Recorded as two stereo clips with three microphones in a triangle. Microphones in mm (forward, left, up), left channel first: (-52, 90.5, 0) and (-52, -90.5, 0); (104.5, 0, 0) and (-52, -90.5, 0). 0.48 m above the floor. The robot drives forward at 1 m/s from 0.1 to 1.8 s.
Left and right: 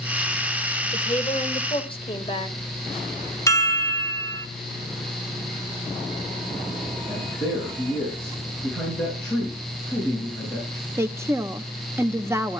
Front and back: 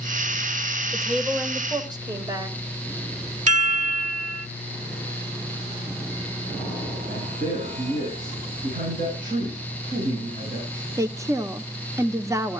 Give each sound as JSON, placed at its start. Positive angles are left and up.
{"t": 0.9, "sound": "a woman speaking", "azimuth_deg": 115, "distance_m": 1.2}
{"t": 3.5, "sound": "a chime", "azimuth_deg": 165, "distance_m": 0.8}
{"t": 7.1, "sound": "a man speaking", "azimuth_deg": 170, "distance_m": 9.0}
{"t": 11.0, "sound": "a woman speaking", "azimuth_deg": -125, "distance_m": 0.7}